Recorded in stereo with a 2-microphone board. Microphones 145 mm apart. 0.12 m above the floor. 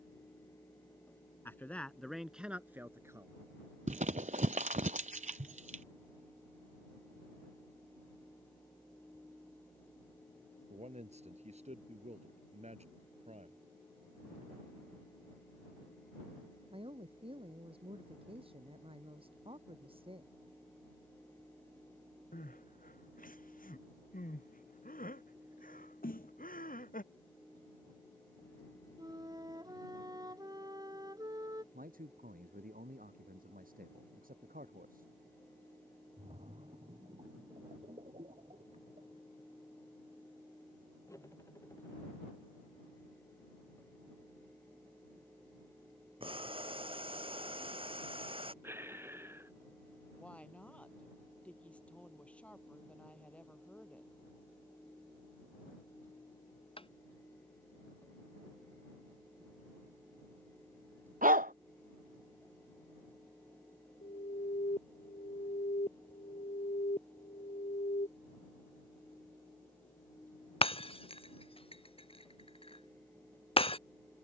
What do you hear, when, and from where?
1.4 s a man speaking: 15° left (ahead or behind); by 3.3 s 20° right (ahead or behind)
3.9 s crumpling: 60° right (ahead or behind)
10.7 s a man speaking: 50° right (ahead or behind)
16.7 s a woman speaking: 40° right (ahead or behind)
22.3 s crying: 75° left (ahead or behind)
26.0 s a snare drum: 85° left
29.0 s a flute: 25° right (ahead or behind)
31.7 s a man speaking: 80° right
36.2 s a splash: 45° right (ahead or behind)
41.1 s cutlery clinking: 20° left (ahead or behind)
46.2 s boiling: 40° right (ahead or behind)
48.6 s breathing: 15° right (ahead or behind)
50.2 s a woman speaking: 10° left (ahead or behind)
56.8 s tapping: 40° left (ahead or behind)
61.2 s a dog barking: 75° right (ahead or behind)
64.0 s an alarm: 70° left (ahead or behind)
70.6 s breaking glass: 40° left (ahead or behind)